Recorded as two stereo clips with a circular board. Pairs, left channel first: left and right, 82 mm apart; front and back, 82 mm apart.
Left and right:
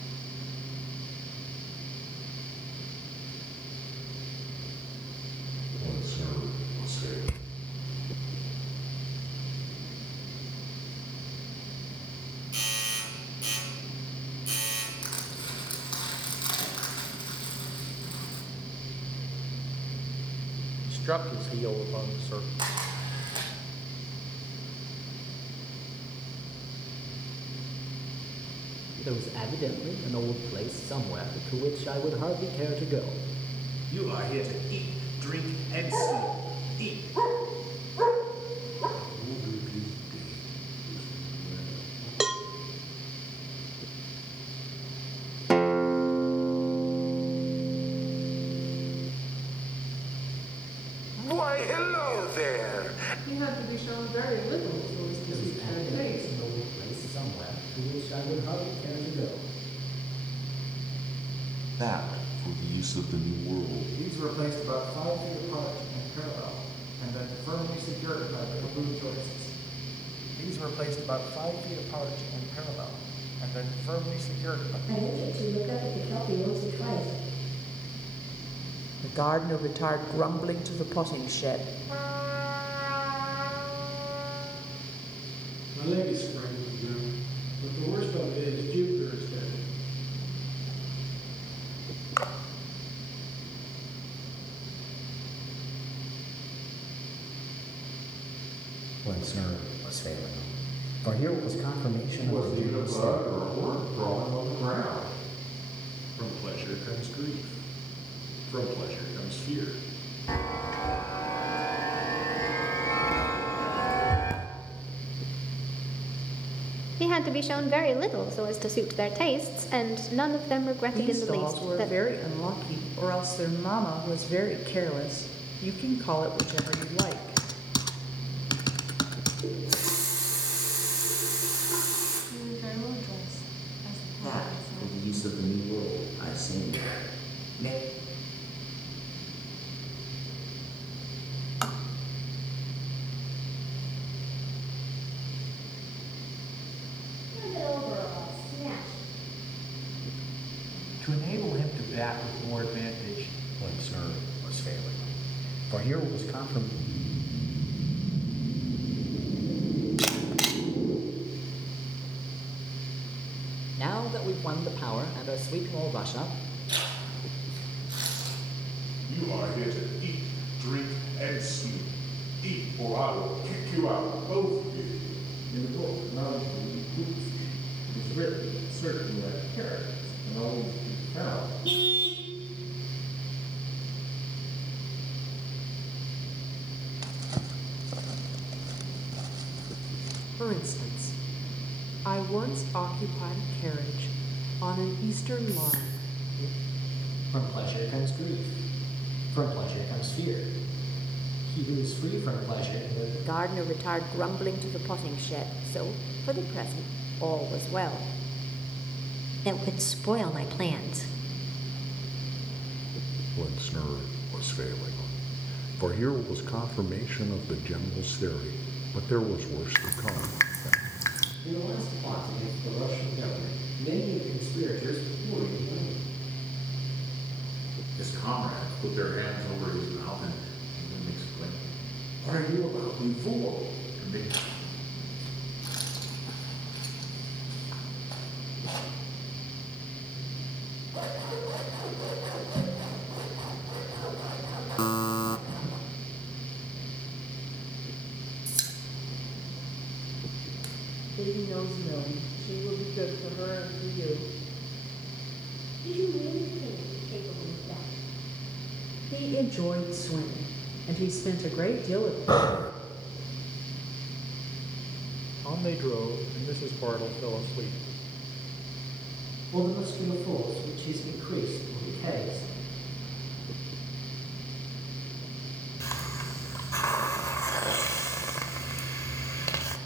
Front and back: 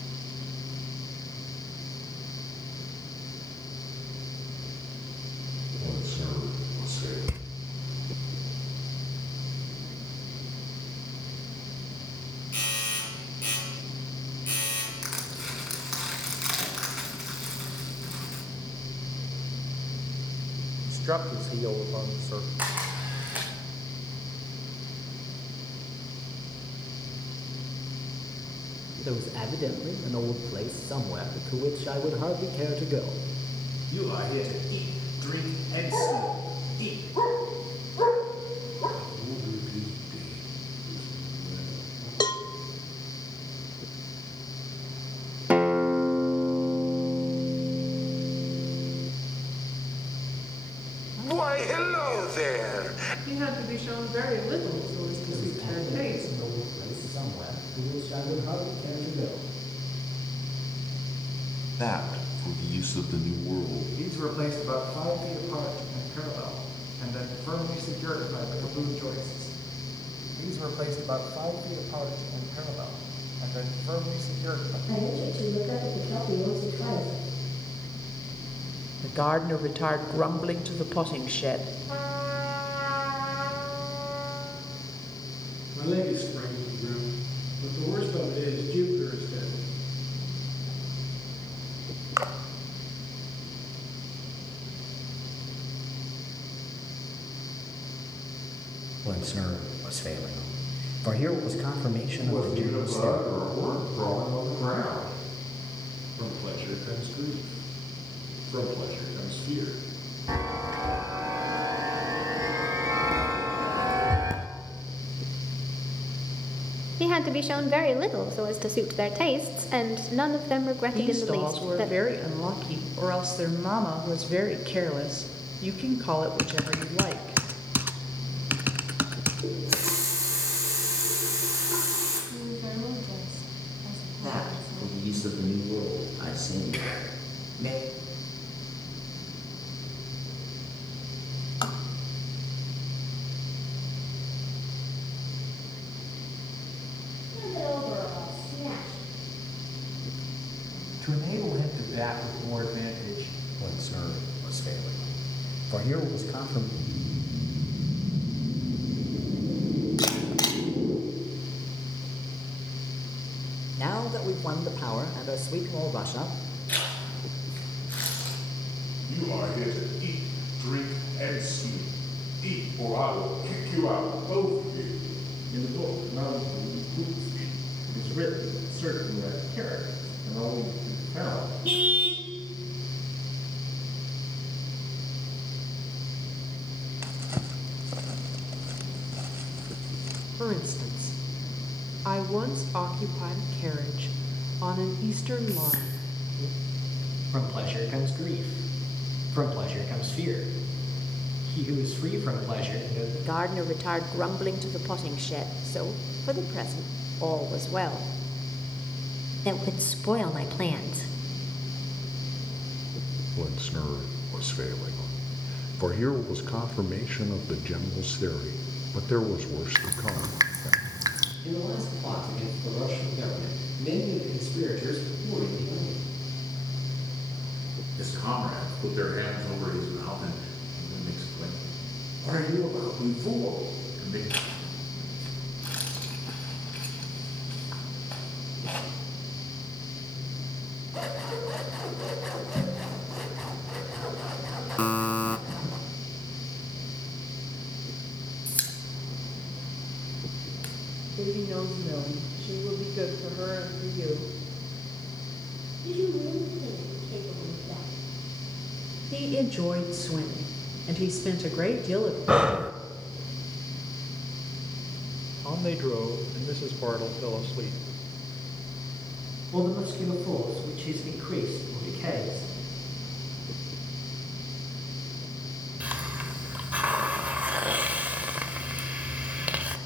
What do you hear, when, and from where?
5.8 s a man speaking: 125° right, 7.5 m; by 7.2 s 135° right, 7.5 m
7.3 s a door slam: 140° left, 0.7 m
12.5 s a doorbell: 65° right, 9 m
15.0 s crushing: 95° left, 3 m
20.9 s a man speaking: 160° right, 1.2 m
22.6 s a camera shutter: 110° right, 3.5 m
29.0 s a man speaking: 150° right, 1.1 m
33.9 s a man speaking: 35° right, 4 m
35.9 s a dog barking: straight ahead, 3 m
39.0 s a man speaking: 160° left, 4.5 m
42.2 s a cowbell: 10° right, 0.8 m
45.5 s a guitar: 175° right, 0.5 m
51.2 s laughter: 70° left, 0.8 m
53.3 s a woman speaking: 120° left, 4 m
55.3 s a man speaking: straight behind, 7 m
61.8 s a man speaking: 60° right, 1.9 m
64.0 s a man speaking: 75° right, 4.5 m
70.4 s a man speaking: 175° left, 2.0 m
74.9 s a woman speaking: 35° right, 6 m
79.0 s a woman speaking: 70° left, 1.2 m
81.9 s a trumpet: 85° right, 5 m
85.8 s a man speaking: 65° right, 5.5 m
92.2 s a splash: 135° left, 0.7 m
99.0 s a man speaking: 90° left, 1.9 m
102.2 s a man speaking: 60° right, 4 m
106.2 s a man speaking: 175° left, 4 m
110.3 s a chime: 135° left, 1.9 m
117.0 s a woman speaking: 140° left, 0.8 m
120.9 s a woman speaking: 115° left, 1.1 m
126.4 s typing on a keyboard: 115° left, 0.6 m
129.4 s a running tap: 135° right, 4.5 m
132.3 s a woman speaking: 170° right, 2 m
134.2 s a man speaking: 140° left, 4 m
136.7 s whispering: 80° right, 3.5 m
141.6 s tapping: straight ahead, 1.0 m
147.3 s a woman speaking: 40° right, 8 m
151.0 s a man speaking: 160° left, 3 m
153.6 s a man speaking: 20° left, 2 m
156.8 s a whoosh: 150° left, 3 m
160.0 s a camera shutter: straight ahead, 1.5 m
163.8 s a man speaking: 25° left, 1.0 m
166.7 s a zipper: 65° right, 4.5 m
169.1 s a man speaking: 55° right, 9 m
175.5 s a man speaking: 115° left, 7.5 m
181.7 s a car horn: 115° left, 5 m
187.0 s a drawer: 125° right, 0.7 m
190.4 s a woman speaking: 125° left, 1.1 m
195.5 s a whoosh: 50° left, 2.5 m
197.3 s a man speaking: 105° left, 3 m
203.1 s a woman speaking: 70° left, 0.8 m
209.4 s a woman speaking: 20° left, 1.1 m
213.4 s a man speaking: 55° left, 0.9 m
219.8 s dripping: 140° left, 0.6 m
221.4 s a man speaking: 95° right, 8 m
228.0 s a man speaking: 135° right, 6 m
234.3 s a zipper: 70° left, 2.5 m
240.9 s scissors: 85° right, 2.5 m
244.8 s a buzzer: 70° left, 0.6 m
248.5 s a pop: 70° right, 1.9 m
251.2 s a woman speaking: 110° left, 1.2 m
255.8 s a woman speaking: 170° right, 8 m
259.1 s a woman speaking: 90° left, 1.3 m
262.3 s breathing: 105° left, 0.7 m
265.4 s a man speaking: 65° left, 1.3 m
269.5 s a man speaking: 110° right, 3.5 m
275.8 s a hiss: 120° left, 0.8 m